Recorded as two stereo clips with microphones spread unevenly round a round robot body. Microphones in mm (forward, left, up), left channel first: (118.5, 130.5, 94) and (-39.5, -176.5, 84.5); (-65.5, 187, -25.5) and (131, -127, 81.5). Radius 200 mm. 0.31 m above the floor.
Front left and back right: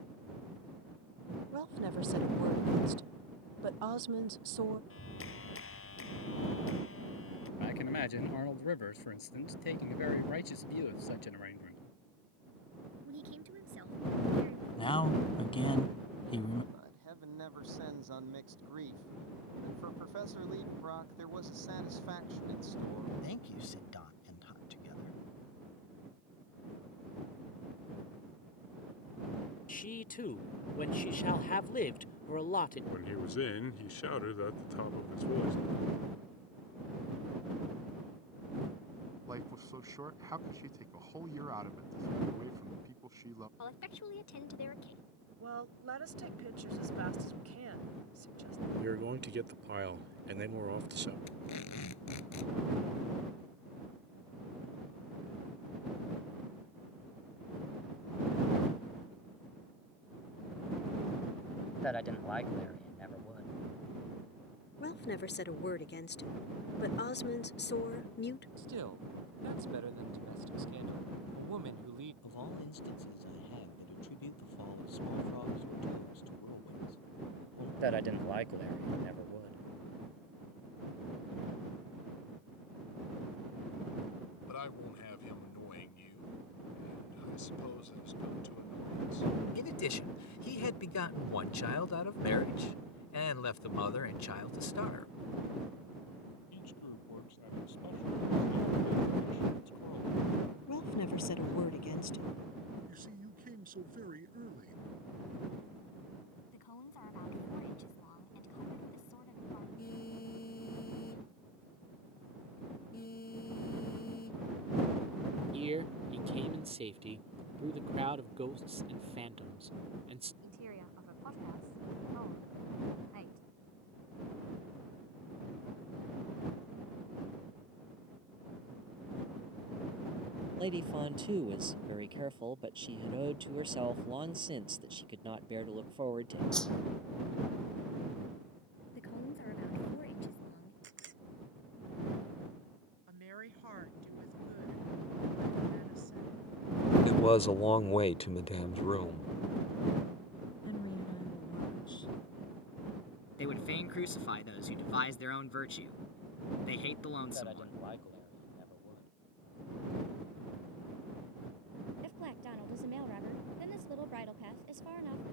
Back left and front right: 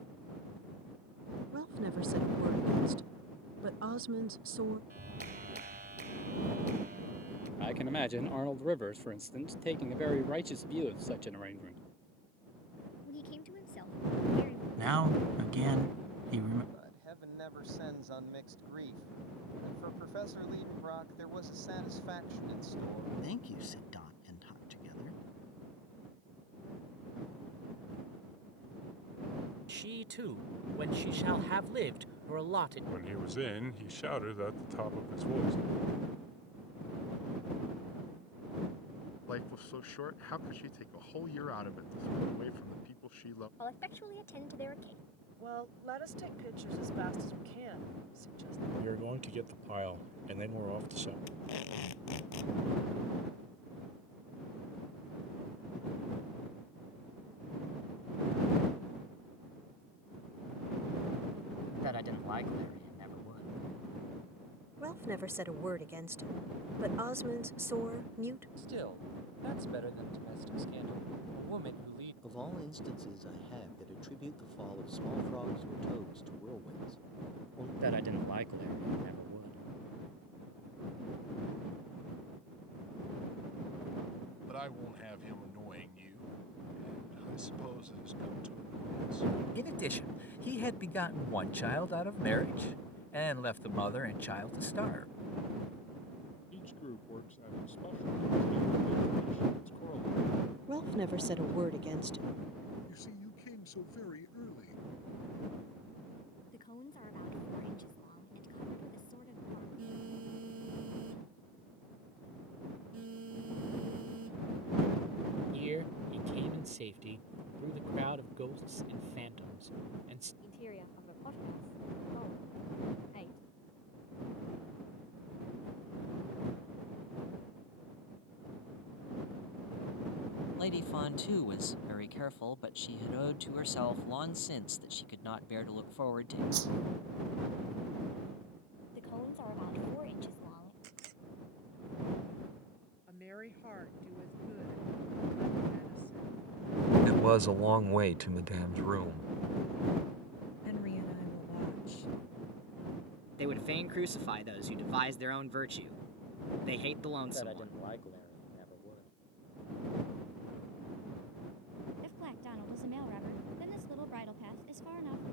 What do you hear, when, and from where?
1.5 s a woman speaking: 120° right
4.9 s a clap: 10° left
7.6 s a man speaking: 35° left
13.0 s a woman speaking: 170° right
14.8 s a man speaking: 15° right
16.7 s a man speaking: 85° right
23.2 s a man speaking: 90° left
29.7 s a man speaking: 10° left
32.9 s a man speaking: 55° left
39.3 s a man speaking: 160° left
43.6 s a woman speaking: 55° left
45.4 s a woman speaking: 75° right
48.8 s a man speaking: 145° right
51.3 s tape being pulled: 105° left
61.8 s a man speaking: 150° left
64.8 s a woman speaking: 50° left
68.6 s a man speaking: 80° right
72.2 s a man speaking: 35° left
77.8 s a man speaking: 110° right
84.5 s a man speaking: 40° left
89.5 s a man speaking: 55° left
96.5 s a man speaking: 50° left
100.7 s a woman speaking: 20° left
102.9 s a man speaking: 175° left
106.5 s a woman speaking: 50° left
109.8 s a phone buzzing: straight ahead
115.5 s a man speaking: 145° right
120.4 s a woman speaking: 165° right
130.6 s a man speaking: 165° left
136.5 s a whoosh: 25° right
138.9 s a woman speaking: 125° left
140.8 s a camera shutter: 60° right
143.1 s a woman speaking: 145° right
147.1 s a man speaking: 5° right
150.7 s a woman speaking: 140° left
153.4 s a man speaking: 5° left
157.3 s a man speaking: 50° left
162.0 s a woman speaking: 105° right